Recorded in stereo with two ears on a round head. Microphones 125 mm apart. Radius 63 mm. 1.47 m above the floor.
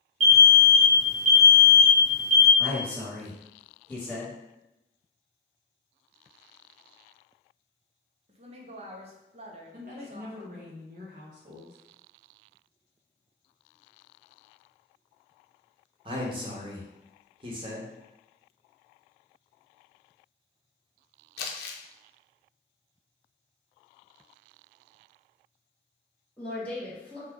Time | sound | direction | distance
0.2 | an alarm | 50° right (ahead or behind) | 0.9 m
2.6 | a man speaking | 10° left (ahead or behind) | 1.4 m
8.3 | a woman speaking | 45° right (ahead or behind) | 0.7 m
9.7 | a woman speaking | 55° right (ahead or behind) | 0.7 m
16.1 | a man speaking | 35° right (ahead or behind) | 0.8 m
21.4 | crumpling | 80° left | 0.6 m
26.4 | a woman speaking | 10° left (ahead or behind) | 1.5 m